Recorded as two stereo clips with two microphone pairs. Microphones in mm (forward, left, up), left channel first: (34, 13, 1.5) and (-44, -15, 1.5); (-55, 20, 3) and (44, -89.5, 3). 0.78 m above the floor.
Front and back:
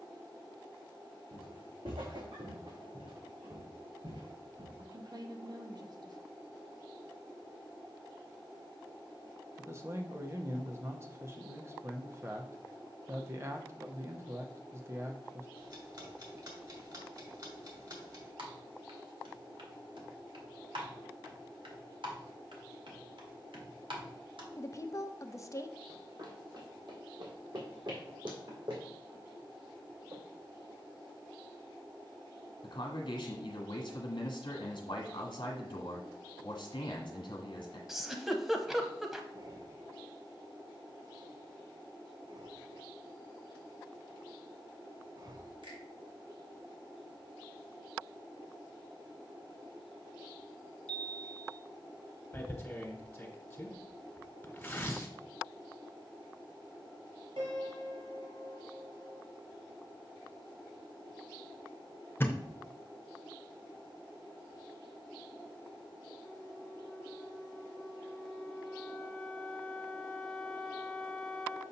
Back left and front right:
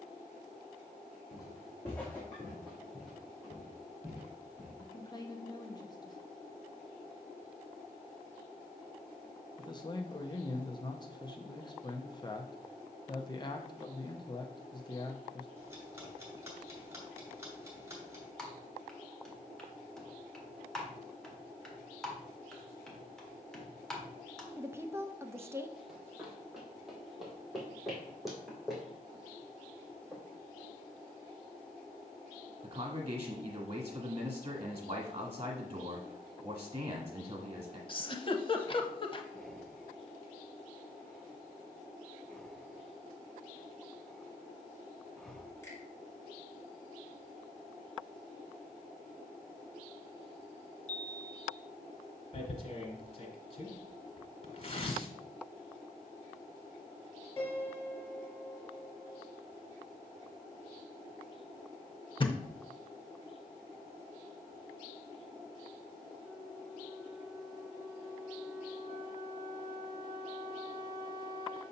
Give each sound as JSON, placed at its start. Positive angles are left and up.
{"t": 1.3, "sound": "footsteps", "azimuth_deg": -160, "distance_m": 1.9}
{"t": 4.8, "sound": "a woman speaking", "azimuth_deg": -170, "distance_m": 0.7}
{"t": 9.6, "sound": "a man speaking", "azimuth_deg": 175, "distance_m": 0.8}
{"t": 15.6, "sound": "ticking", "azimuth_deg": -120, "distance_m": 2.0}
{"t": 18.4, "sound": "typing on a keyboard", "azimuth_deg": -140, "distance_m": 1.4}
{"t": 24.6, "sound": "a woman speaking", "azimuth_deg": 10, "distance_m": 0.5}
{"t": 25.9, "sound": "running footsteps", "azimuth_deg": -130, "distance_m": 1.3}
{"t": 32.6, "sound": "a man speaking", "azimuth_deg": 0, "distance_m": 1.5}
{"t": 37.9, "sound": "a giggle", "azimuth_deg": 115, "distance_m": 0.7}
{"t": 39.3, "sound": "breathing", "azimuth_deg": -140, "distance_m": 0.5}
{"t": 45.6, "sound": "a finger snap", "azimuth_deg": -155, "distance_m": 2.0}
{"t": 50.9, "sound": "a chime", "azimuth_deg": 95, "distance_m": 0.5}
{"t": 52.3, "sound": "tearing paper", "azimuth_deg": 85, "distance_m": 1.5}
{"t": 57.4, "sound": "a piano", "azimuth_deg": -155, "distance_m": 3.0}
{"t": 62.2, "sound": "a thud", "azimuth_deg": 80, "distance_m": 0.7}
{"t": 66.2, "sound": "a flute", "azimuth_deg": 100, "distance_m": 1.5}